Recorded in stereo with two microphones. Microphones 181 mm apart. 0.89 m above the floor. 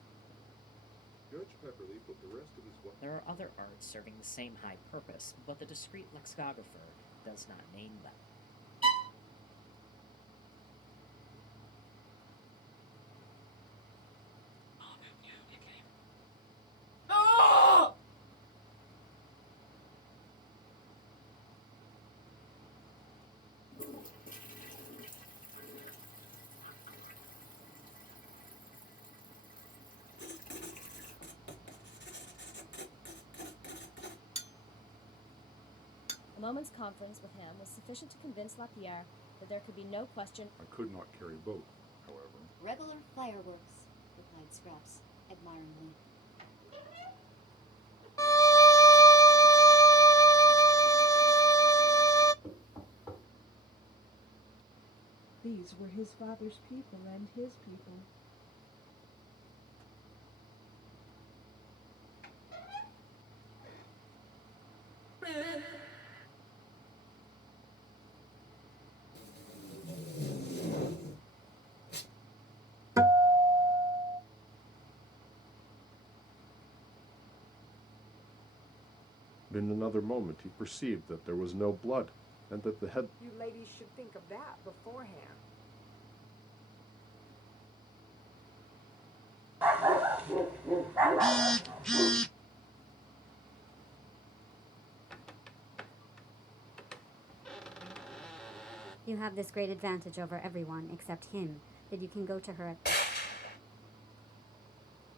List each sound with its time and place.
1.3 s a man speaking: 5° left (ahead or behind), 1.7 m
3.0 s a man speaking: 50° left (ahead or behind), 0.6 m
8.8 s a violin: 30° right (ahead or behind), 1.2 m
14.8 s whispering: 30° left (ahead or behind), 1.5 m
17.1 s a scream: 65° left (ahead or behind), 2.0 m
23.7 s a toilet flushing: 50° left (ahead or behind), 1.4 m
30.2 s writing: 85° left, 2.0 m
34.4 s a bell: 35° left (ahead or behind), 1.5 m
36.4 s a woman speaking: 30° left (ahead or behind), 0.5 m
40.6 s a man speaking: 10° right (ahead or behind), 0.8 m
42.6 s a woman speaking: 40° left (ahead or behind), 1.4 m
46.4 s a squeak: 35° right (ahead or behind), 1.6 m
48.2 s a violin: 20° left (ahead or behind), 0.5 m
52.4 s knocking: 5° right (ahead or behind), 1.9 m
55.4 s a woman speaking: 65° left (ahead or behind), 0.8 m
62.2 s a squeak: 70° left (ahead or behind), 2.5 m
65.2 s singing: 5° right (ahead or behind), 1.4 m
69.2 s tape being pulled: 70° left (ahead or behind), 1.5 m
73.0 s a guitar: 15° right (ahead or behind), 0.6 m
79.5 s a man speaking: centre (ahead or behind), 0.6 m
83.2 s a woman speaking: 10° left (ahead or behind), 1.0 m
89.6 s a dog barking: 10° right (ahead or behind), 1.0 m
91.2 s a phone buzzing: 5° left (ahead or behind), 0.7 m
95.1 s a squeak: 5° left (ahead or behind), 0.6 m
99.1 s a woman speaking: 15° right (ahead or behind), 0.6 m
102.8 s a gunshot: 65° left (ahead or behind), 2.5 m